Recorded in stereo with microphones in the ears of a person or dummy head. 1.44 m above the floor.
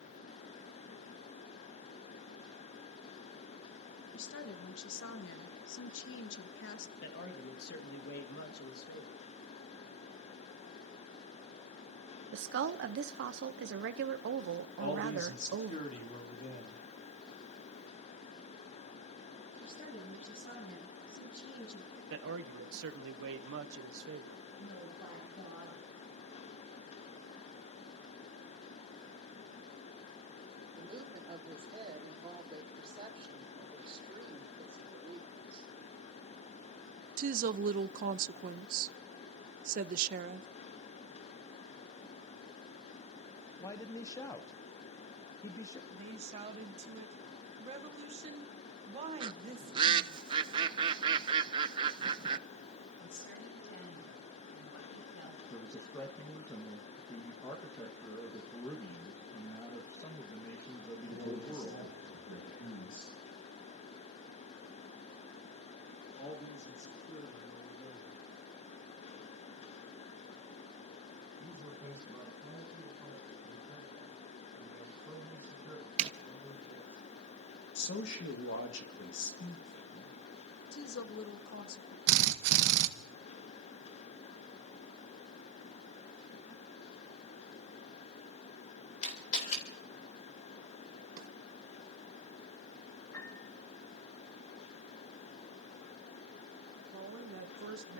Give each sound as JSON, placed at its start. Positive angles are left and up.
{"t": 4.1, "sound": "a woman speaking", "side_deg": 75, "distance_m": 1.2}
{"t": 7.0, "sound": "a man speaking", "side_deg": 60, "distance_m": 1.8}
{"t": 12.3, "sound": "a woman speaking", "side_deg": -65, "distance_m": 0.8}
{"t": 14.8, "sound": "a man speaking", "side_deg": 40, "distance_m": 3.0}
{"t": 19.6, "sound": "a woman speaking", "side_deg": 40, "distance_m": 9.0}
{"t": 22.1, "sound": "a man speaking", "side_deg": -70, "distance_m": 0.9}
{"t": 24.6, "sound": "a woman speaking", "side_deg": 85, "distance_m": 8.5}
{"t": 30.8, "sound": "a woman speaking", "side_deg": -20, "distance_m": 4.0}
{"t": 37.2, "sound": "a woman speaking", "side_deg": -45, "distance_m": 0.5}
{"t": 43.6, "sound": "a man speaking", "side_deg": 25, "distance_m": 0.6}
{"t": 45.9, "sound": "a woman speaking", "side_deg": -30, "distance_m": 1.3}
{"t": 49.2, "sound": "a bird", "side_deg": -25, "distance_m": 0.6}
{"t": 53.0, "sound": "a woman speaking", "side_deg": 75, "distance_m": 6.5}
{"t": 55.5, "sound": "a man speaking", "side_deg": 20, "distance_m": 1.5}
{"t": 61.0, "sound": "a man speaking", "side_deg": 60, "distance_m": 7.5}
{"t": 66.2, "sound": "a man speaking", "side_deg": 40, "distance_m": 2.5}
{"t": 71.4, "sound": "a man speaking", "side_deg": -10, "distance_m": 5.5}
{"t": 76.0, "sound": "a zipper", "side_deg": -35, "distance_m": 0.8}
{"t": 77.8, "sound": "a man speaking", "side_deg": 55, "distance_m": 2.0}
{"t": 80.7, "sound": "a woman speaking", "side_deg": 80, "distance_m": 1.4}
{"t": 82.1, "sound": "a drill", "side_deg": -65, "distance_m": 1.0}
{"t": 89.0, "sound": "a camera shutter", "side_deg": 45, "distance_m": 3.5}
{"t": 91.2, "sound": "a drawer", "side_deg": -55, "distance_m": 1.1}
{"t": 93.1, "sound": "a piano", "side_deg": 25, "distance_m": 2.5}
{"t": 96.9, "sound": "a woman speaking", "side_deg": -75, "distance_m": 1.4}